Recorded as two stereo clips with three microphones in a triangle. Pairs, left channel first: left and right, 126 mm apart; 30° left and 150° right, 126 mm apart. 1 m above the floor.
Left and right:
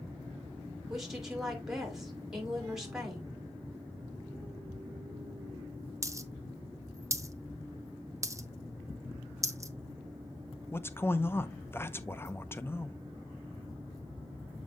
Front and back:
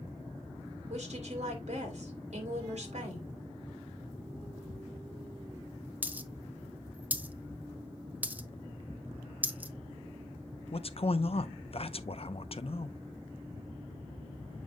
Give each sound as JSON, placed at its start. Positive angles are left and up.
{"t": 0.9, "sound": "a woman speaking", "azimuth_deg": -175, "distance_m": 2.5}
{"t": 6.0, "sound": "a dropped coin", "azimuth_deg": -90, "distance_m": 0.8}
{"t": 10.7, "sound": "a man speaking", "azimuth_deg": 25, "distance_m": 0.6}